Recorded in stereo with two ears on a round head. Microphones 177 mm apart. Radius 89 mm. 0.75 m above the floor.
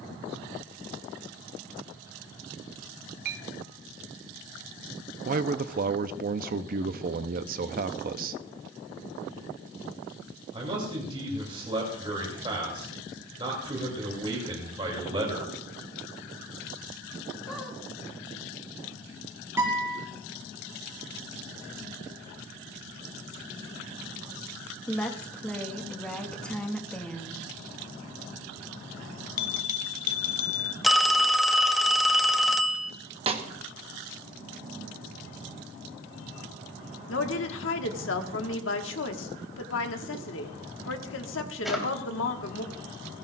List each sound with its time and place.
3.2 s a clink: 50° right (ahead or behind), 1.0 m
5.2 s a man speaking: 45° right (ahead or behind), 0.6 m
10.5 s a man speaking: 30° right (ahead or behind), 2.5 m
17.5 s a squeak: centre (ahead or behind), 3 m
19.6 s a guitar: 15° right (ahead or behind), 5 m
24.9 s a woman speaking: 5° left (ahead or behind), 1.2 m
29.4 s a bell: 40° left (ahead or behind), 0.6 m
30.8 s a phone ringing: centre (ahead or behind), 0.5 m
33.3 s a snare drum: 30° right (ahead or behind), 1.0 m
37.1 s a woman speaking: 70° left (ahead or behind), 1.4 m
41.6 s a drawer: centre (ahead or behind), 2.5 m